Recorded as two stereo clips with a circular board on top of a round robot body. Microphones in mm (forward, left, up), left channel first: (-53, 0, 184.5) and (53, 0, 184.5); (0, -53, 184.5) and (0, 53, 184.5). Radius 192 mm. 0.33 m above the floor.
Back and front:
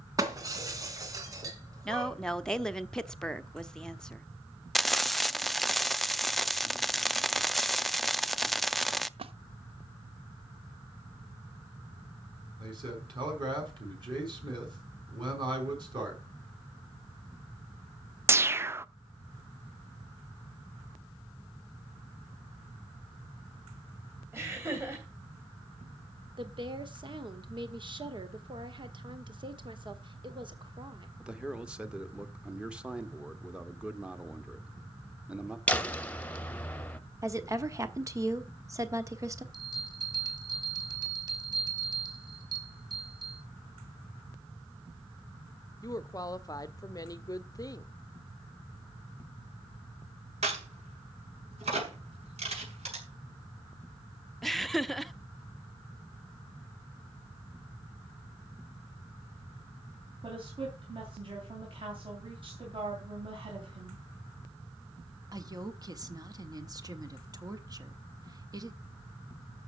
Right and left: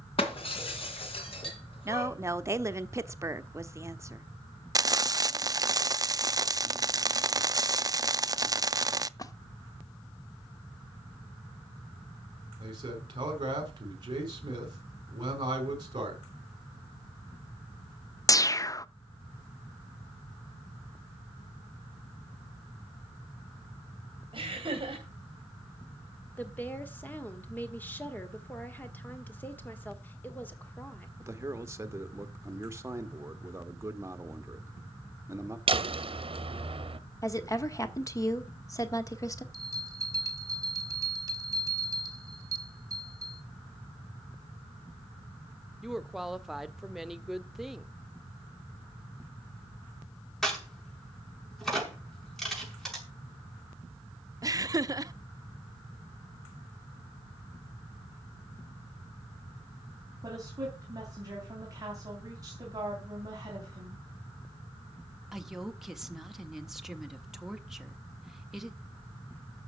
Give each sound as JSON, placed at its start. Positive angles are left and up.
{"t": 0.2, "sound": "breaking glass", "azimuth_deg": -60, "distance_m": 2.5}
{"t": 1.9, "sound": "a woman speaking", "azimuth_deg": 105, "distance_m": 1.0}
{"t": 4.8, "sound": "frying", "azimuth_deg": 90, "distance_m": 0.7}
{"t": 9.2, "sound": "a splash", "azimuth_deg": -30, "distance_m": 0.7}
{"t": 12.6, "sound": "a man speaking", "azimuth_deg": 45, "distance_m": 4.5}
{"t": 18.3, "sound": "a whoosh", "azimuth_deg": -55, "distance_m": 0.7}
{"t": 24.3, "sound": "laughter", "azimuth_deg": 65, "distance_m": 3.0}
{"t": 26.4, "sound": "a woman speaking", "azimuth_deg": -20, "distance_m": 1.9}
{"t": 31.2, "sound": "a man speaking", "azimuth_deg": 65, "distance_m": 1.6}
{"t": 35.7, "sound": "a door slam", "azimuth_deg": 105, "distance_m": 1.0}
{"t": 37.2, "sound": "a woman speaking", "azimuth_deg": -45, "distance_m": 1.6}
{"t": 39.5, "sound": "a bell", "azimuth_deg": 40, "distance_m": 2.5}
{"t": 45.8, "sound": "a woman speaking", "azimuth_deg": 175, "distance_m": 0.9}
{"t": 50.4, "sound": "a crack", "azimuth_deg": 0, "distance_m": 6.0}
{"t": 54.4, "sound": "laughter", "azimuth_deg": 90, "distance_m": 0.9}
{"t": 60.2, "sound": "a woman speaking", "azimuth_deg": 35, "distance_m": 3.5}
{"t": 65.3, "sound": "a woman speaking", "azimuth_deg": 5, "distance_m": 1.6}